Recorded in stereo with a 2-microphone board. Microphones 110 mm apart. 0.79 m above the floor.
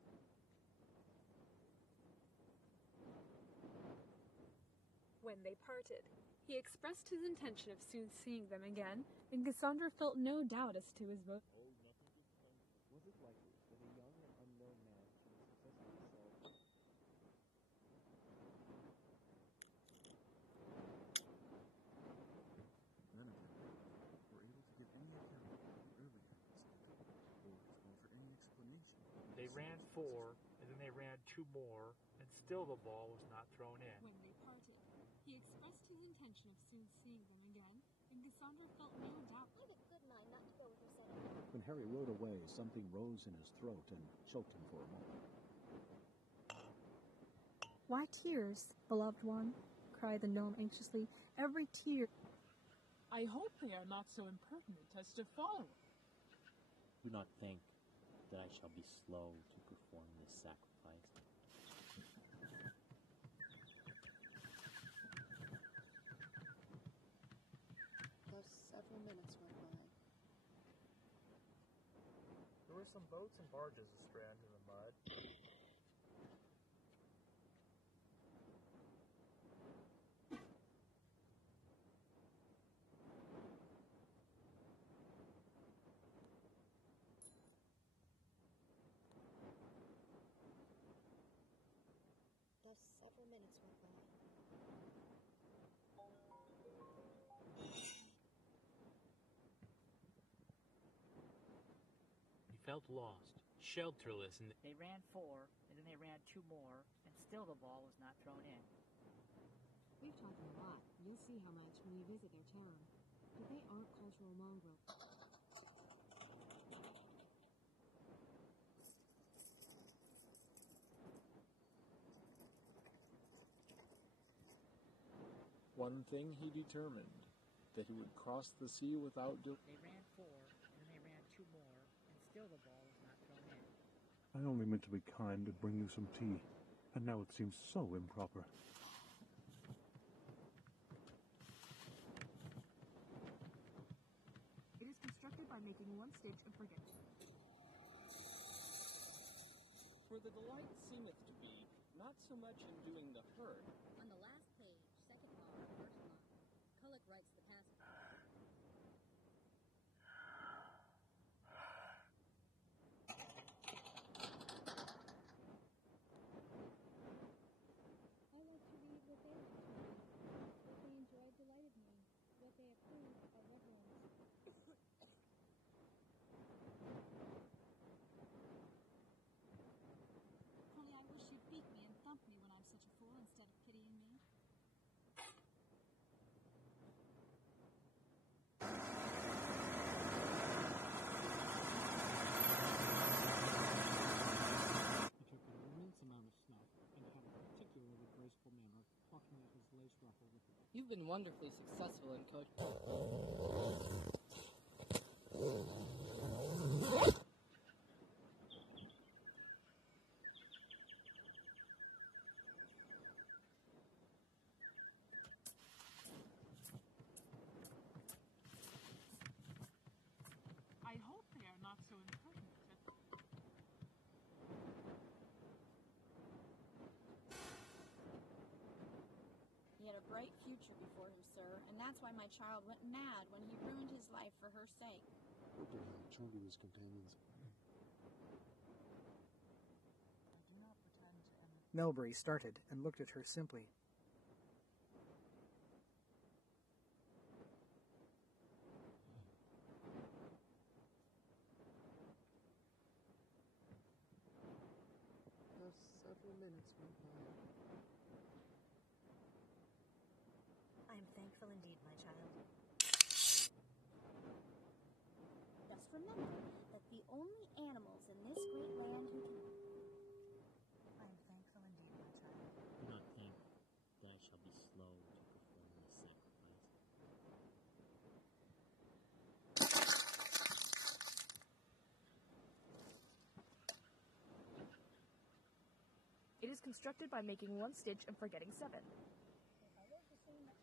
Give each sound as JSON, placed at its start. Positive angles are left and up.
{"t": 5.2, "sound": "a woman speaking", "side_deg": 15}
{"t": 11.5, "sound": "a man speaking", "side_deg": 45}
{"t": 12.9, "sound": "a man speaking", "side_deg": -25}
{"t": 16.4, "sound": "a piano", "side_deg": 55}
{"t": 19.6, "sound": "a camera shutter", "side_deg": 80}
{"t": 23.1, "sound": "a man speaking", "side_deg": 30}
{"t": 29.4, "sound": "a man speaking", "side_deg": 15}
{"t": 34.0, "sound": "a woman speaking", "side_deg": 60}
{"t": 39.6, "sound": "a woman speaking", "side_deg": 50}
{"t": 41.5, "sound": "a man speaking", "side_deg": -35}
{"t": 46.5, "sound": "a clink", "side_deg": 0}
{"t": 47.9, "sound": "a woman speaking", "side_deg": -30}
{"t": 53.1, "sound": "a woman speaking", "side_deg": -45}
{"t": 57.0, "sound": "a man speaking", "side_deg": -55}
{"t": 61.7, "sound": "a bird", "side_deg": -40}
{"t": 68.3, "sound": "a woman speaking", "side_deg": 50}
{"t": 72.7, "sound": "a man speaking", "side_deg": 30}
{"t": 75.1, "sound": "a gunshot", "side_deg": 80}
{"t": 80.3, "sound": "a whoosh", "side_deg": -5}
{"t": 87.2, "sound": "a bicycle bell", "side_deg": 35}
{"t": 92.6, "sound": "a woman speaking", "side_deg": -65}
{"t": 96.0, "sound": "a ringtone", "side_deg": -10}
{"t": 97.6, "sound": "cutlery clinking", "side_deg": 85}
{"t": 102.5, "sound": "a man speaking", "side_deg": -5}
{"t": 104.6, "sound": "a man speaking", "side_deg": -15}
{"t": 110.0, "sound": "a woman speaking", "side_deg": 60}
{"t": 114.9, "sound": "footsteps", "side_deg": 45}
{"t": 118.8, "sound": "keys jangling", "side_deg": 30}
{"t": 125.8, "sound": "a man speaking", "side_deg": 50}
{"t": 129.7, "sound": "a man speaking", "side_deg": 5}
{"t": 134.3, "sound": "a man speaking", "side_deg": 20}
{"t": 138.8, "sound": "whispering", "side_deg": 75}
{"t": 144.8, "sound": "a woman speaking", "side_deg": -25}
{"t": 146.9, "sound": "a sliding door", "side_deg": 60}
{"t": 150.1, "sound": "a man speaking", "side_deg": -45}
{"t": 154.0, "sound": "a woman speaking", "side_deg": -40}
{"t": 157.8, "sound": "breathing", "side_deg": -20}
{"t": 163.1, "sound": "footsteps", "side_deg": 20}
{"t": 168.3, "sound": "a woman speaking", "side_deg": -65}
{"t": 174.5, "sound": "a cough", "side_deg": 20}
{"t": 180.7, "sound": "a woman speaking", "side_deg": -55}
{"t": 185.2, "sound": "tearing paper", "side_deg": 15}
{"t": 188.6, "sound": "a squeak", "side_deg": -20}
{"t": 195.2, "sound": "a man speaking", "side_deg": 65}
{"t": 200.7, "sound": "a man speaking", "side_deg": -55}
{"t": 202.6, "sound": "a zipper", "side_deg": -50}
{"t": 208.5, "sound": "a bird", "side_deg": -70}
{"t": 215.4, "sound": "a dropped coin", "side_deg": -20}
{"t": 220.8, "sound": "a woman speaking", "side_deg": 10}
{"t": 222.9, "sound": "frying", "side_deg": 45}
{"t": 227.3, "sound": "an explosion", "side_deg": -5}
{"t": 229.8, "sound": "a woman speaking", "side_deg": 50}
{"t": 235.6, "sound": "a man speaking", "side_deg": -55}
{"t": 237.3, "sound": "a whoosh", "side_deg": 15}
{"t": 240.3, "sound": "a woman speaking", "side_deg": 35}
{"t": 241.7, "sound": "a man speaking", "side_deg": 25}
{"t": 249.0, "sound": "a whoosh", "side_deg": -60}
{"t": 255.6, "sound": "a woman speaking", "side_deg": 30}
{"t": 260.9, "sound": "a woman speaking", "side_deg": 20}
{"t": 262.8, "sound": "tape being pulled", "side_deg": -5}
{"t": 265.7, "sound": "a woman speaking", "side_deg": 40}
{"t": 268.4, "sound": "a bell", "side_deg": -55}
{"t": 271.0, "sound": "a woman speaking", "side_deg": -25}
{"t": 272.8, "sound": "a man speaking", "side_deg": 55}
{"t": 279.6, "sound": "crumpling", "side_deg": -35}
{"t": 286.4, "sound": "a woman speaking", "side_deg": 25}
{"t": 289.6, "sound": "a woman speaking", "side_deg": -50}